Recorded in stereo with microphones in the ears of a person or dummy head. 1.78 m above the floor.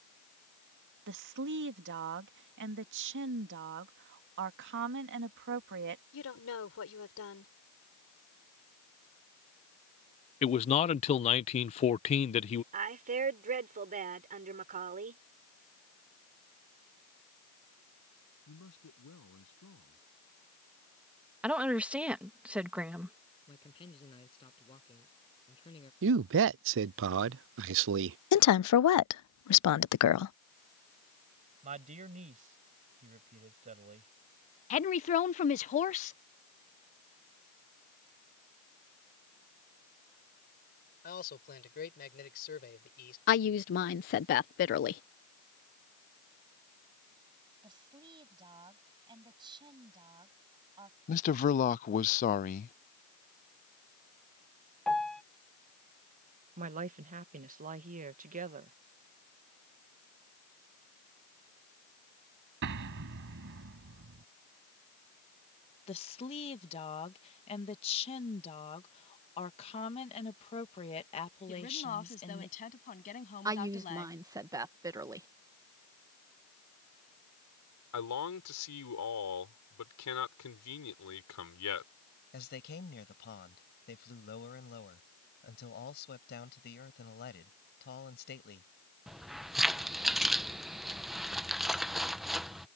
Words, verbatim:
The sleeve dog and the chin dog are common and appropriate. You don't know what you have done. It was not until nineteen fourteen that he... I fared dreadful bad under Macaulay. You must get well and strong. I don't understand, said Graham. My companions and I stopped walking and turning up... You bet, said Pod, icily. In time for what? Responded the girl. My dear niece, he repeated steadily. Henry thrown from his horse? I also planned a great magnetic survey of the East. I used mine, said Beth bitterly. The sleeve dog and the chin dog are... Mister Verloc was sorry. My life and happiness lie here together. The sleeve dog and the chin dog are common and appropriate appellations. He'd ridden off as though the... intent upon getting home without delay. I used mine, said Beth bitterly. I long to see you all, but cannot conveniently come yet. As they came near the pond, they flew lower and lower, until all swept down to the earth and alighted, tall and stately.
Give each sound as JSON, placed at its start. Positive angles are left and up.
{"t": 1.1, "sound": "a woman speaking", "side_deg": -60}
{"t": 6.1, "sound": "a woman speaking", "side_deg": 75}
{"t": 10.4, "sound": "a man speaking", "side_deg": 30}
{"t": 12.7, "sound": "a woman speaking", "side_deg": -45}
{"t": 18.5, "sound": "a man speaking", "side_deg": 80}
{"t": 21.4, "sound": "a woman speaking", "side_deg": -10}
{"t": 23.5, "sound": "a man speaking", "side_deg": 25}
{"t": 26.0, "sound": "a man speaking", "side_deg": -65}
{"t": 28.3, "sound": "a woman speaking", "side_deg": 80}
{"t": 31.6, "sound": "a man speaking", "side_deg": -40}
{"t": 34.7, "sound": "a woman speaking", "side_deg": 35}
{"t": 41.0, "sound": "a man speaking", "side_deg": 45}
{"t": 43.3, "sound": "a woman speaking", "side_deg": 40}
{"t": 47.6, "sound": "a woman speaking", "side_deg": -25}
{"t": 51.1, "sound": "a man speaking", "side_deg": 40}
{"t": 54.9, "sound": "a piano", "side_deg": 0}
{"t": 56.6, "sound": "a woman speaking", "side_deg": -40}
{"t": 62.6, "sound": "an explosion", "side_deg": -60}
{"t": 65.9, "sound": "a woman speaking", "side_deg": 30}
{"t": 71.5, "sound": "a woman speaking", "side_deg": 40}
{"t": 73.5, "sound": "a woman speaking", "side_deg": -20}
{"t": 77.9, "sound": "a man speaking", "side_deg": 85}
{"t": 82.3, "sound": "a man speaking", "side_deg": 55}
{"t": 89.1, "sound": "keys jangling", "side_deg": 0}